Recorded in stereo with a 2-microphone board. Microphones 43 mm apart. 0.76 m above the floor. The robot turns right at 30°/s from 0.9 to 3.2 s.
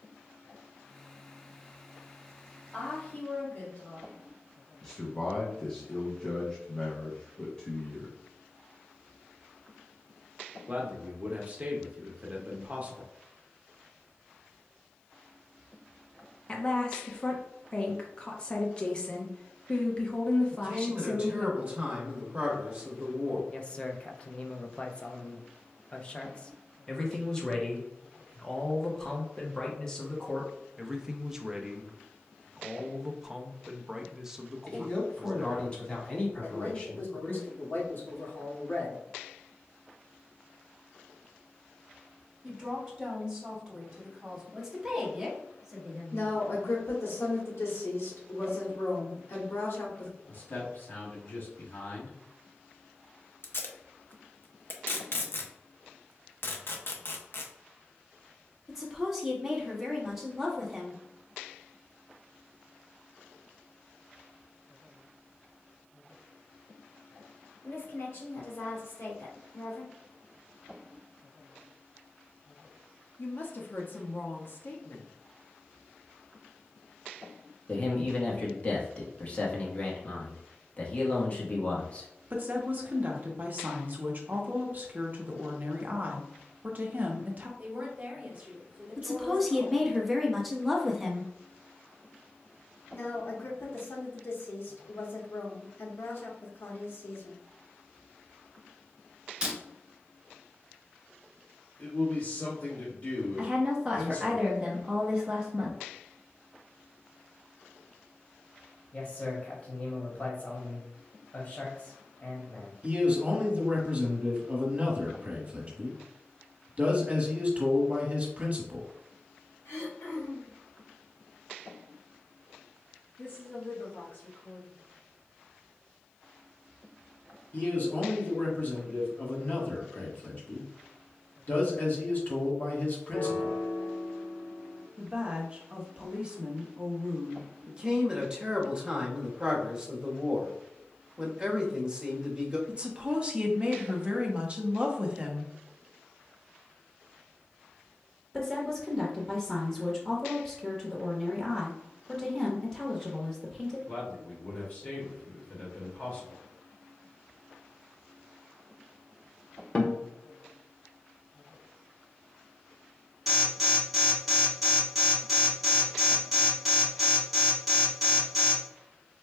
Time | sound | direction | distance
2.7 | a woman speaking | 35° left (ahead or behind) | 1.5 m
4.8 | a man speaking | 20° left (ahead or behind) | 0.8 m
10.7 | a man speaking | 35° right (ahead or behind) | 0.9 m
16.5 | a woman speaking | 25° left (ahead or behind) | 0.8 m
20.5 | a man speaking | 30° right (ahead or behind) | 1.6 m
23.5 | a man speaking | 25° left (ahead or behind) | 0.5 m
26.9 | a man speaking | 20° left (ahead or behind) | 0.9 m
30.8 | a man speaking | 10° right (ahead or behind) | 0.5 m
34.7 | a man speaking | 25° left (ahead or behind) | 1.3 m
36.4 | a man speaking | 60° left (ahead or behind) | 1.7 m
42.4 | a woman speaking | 10° right (ahead or behind) | 1.9 m
44.5 | a woman speaking | 10° right (ahead or behind) | 1.0 m
46.1 | a woman speaking | 75° left (ahead or behind) | 1.5 m
50.3 | a man speaking | 55° left (ahead or behind) | 1.7 m
53.4 | tape being pulled | 60° left (ahead or behind) | 0.6 m
58.7 | a woman speaking | 5° right (ahead or behind) | 1.6 m
67.6 | a woman speaking | 70° left (ahead or behind) | 2.0 m
73.2 | a woman speaking | 50° left (ahead or behind) | 0.8 m
77.7 | a man speaking | 35° left (ahead or behind) | 0.9 m
82.3 | a woman speaking | 40° right (ahead or behind) | 0.9 m
87.6 | a woman speaking | 30° right (ahead or behind) | 1.7 m
89.0 | a woman speaking | centre (ahead or behind) | 0.8 m
92.9 | a woman speaking | 65° left (ahead or behind) | 1.1 m
99.4 | breaking glass | 15° right (ahead or behind) | 1.8 m
101.8 | a man speaking | 35° left (ahead or behind) | 1.9 m
103.4 | a woman speaking | 15° right (ahead or behind) | 0.6 m
108.9 | a man speaking | 45° left (ahead or behind) | 1.1 m
112.8 | a man speaking | 35° right (ahead or behind) | 1.3 m
119.7 | throat clearing | 75° left (ahead or behind) | 1.7 m
123.2 | a woman speaking | 50° left (ahead or behind) | 1.4 m
127.5 | a man speaking | 45° left (ahead or behind) | 1.4 m
133.1 | a piano | 40° left (ahead or behind) | 1.0 m
135.0 | a woman speaking | 25° right (ahead or behind) | 0.8 m
137.7 | a man speaking | 20° right (ahead or behind) | 1.0 m
142.7 | a woman speaking | 25° right (ahead or behind) | 0.8 m
148.3 | a woman speaking | 5° left (ahead or behind) | 0.9 m
153.9 | a man speaking | 40° left (ahead or behind) | 1.6 m
159.8 | a guitar | 25° left (ahead or behind) | 0.8 m
163.3 | an alarm | centre (ahead or behind) | 1.8 m